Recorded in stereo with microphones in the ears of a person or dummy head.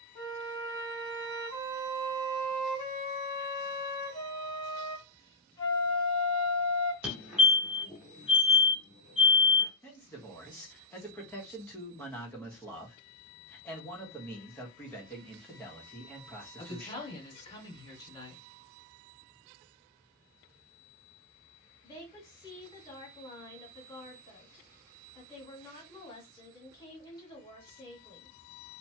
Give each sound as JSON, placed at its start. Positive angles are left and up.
{"t": 0.1, "sound": "a flute", "side_deg": 25, "distance_m": 1.5}
{"t": 7.0, "sound": "a fire alarm", "side_deg": -5, "distance_m": 1.0}
{"t": 9.8, "sound": "a man speaking", "side_deg": 10, "distance_m": 1.0}
{"t": 16.6, "sound": "a woman speaking", "side_deg": 25, "distance_m": 1.7}
{"t": 21.8, "sound": "a woman speaking", "side_deg": 25, "distance_m": 1.6}